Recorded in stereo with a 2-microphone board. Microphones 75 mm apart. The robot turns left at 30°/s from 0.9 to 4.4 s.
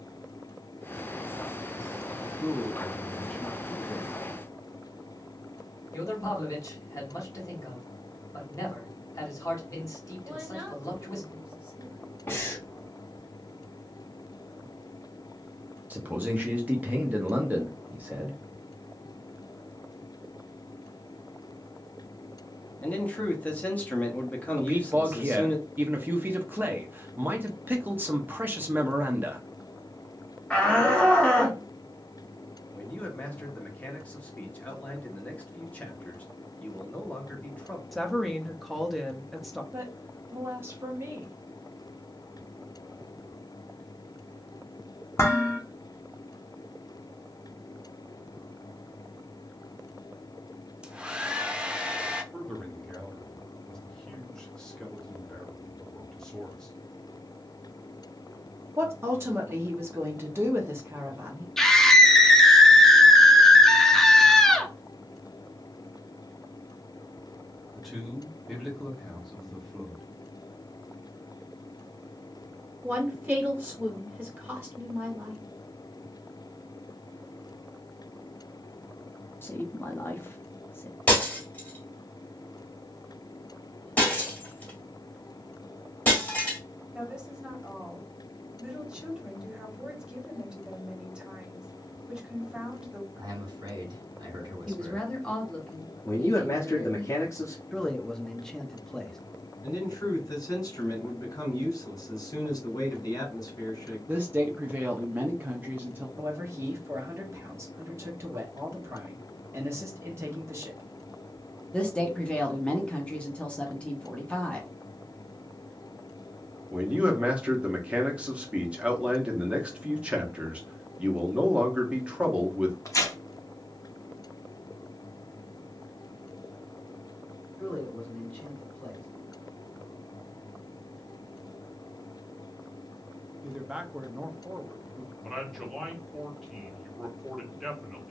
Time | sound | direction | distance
2.4 | a man speaking | 20° left (ahead or behind) | 0.7 m
5.9 | a man speaking | 50° left (ahead or behind) | 1.8 m
10.2 | a woman speaking | 15° right (ahead or behind) | 1.8 m
12.3 | breathing | 30° left (ahead or behind) | 1.0 m
15.9 | a man speaking | 20° right (ahead or behind) | 0.8 m
22.8 | a man speaking | 20° left (ahead or behind) | 0.9 m
24.6 | a man speaking | 25° right (ahead or behind) | 0.6 m
30.5 | a shout | 15° left (ahead or behind) | 0.9 m
32.7 | a man speaking | 20° left (ahead or behind) | 1.1 m
37.9 | a woman speaking | centre (ahead or behind) | 0.5 m
39.7 | a woman speaking | 35° right (ahead or behind) | 1.2 m
45.2 | dishes clattering | 40° left (ahead or behind) | 0.9 m
50.8 | a hair dryer | 15° right (ahead or behind) | 0.5 m
52.3 | a man speaking | 10° left (ahead or behind) | 1.2 m
58.8 | a woman speaking | 30° right (ahead or behind) | 1.0 m
61.6 | a scream | 5° left (ahead or behind) | 0.7 m
67.7 | a man speaking | centre (ahead or behind) | 1.1 m
72.8 | a woman speaking | 25° right (ahead or behind) | 1.4 m
79.4 | a woman speaking | 30° left (ahead or behind) | 0.7 m
81.1 | breaking glass | 20° left (ahead or behind) | 1.7 m
86.9 | a woman speaking | 10° right (ahead or behind) | 1.6 m
93.1 | a man speaking | 65° right (ahead or behind) | 1.8 m
94.7 | a woman speaking | 15° left (ahead or behind) | 1.4 m
96.0 | a man speaking | 40° left (ahead or behind) | 0.7 m
97.7 | a man speaking | 10° left (ahead or behind) | 0.5 m
99.6 | a man speaking | 55° left (ahead or behind) | 2 m
104.1 | a woman speaking | 25° right (ahead or behind) | 0.5 m
106.2 | a man speaking | 35° right (ahead or behind) | 1.0 m
111.7 | a woman speaking | 15° left (ahead or behind) | 0.8 m
116.7 | a man speaking | 15° right (ahead or behind) | 0.9 m
122.8 | tearing paper | 45° left (ahead or behind) | 0.7 m
127.6 | a man speaking | 20° left (ahead or behind) | 1.9 m
133.4 | a man speaking | 10° right (ahead or behind) | 0.5 m
135.2 | a man speaking | centre (ahead or behind) | 1.1 m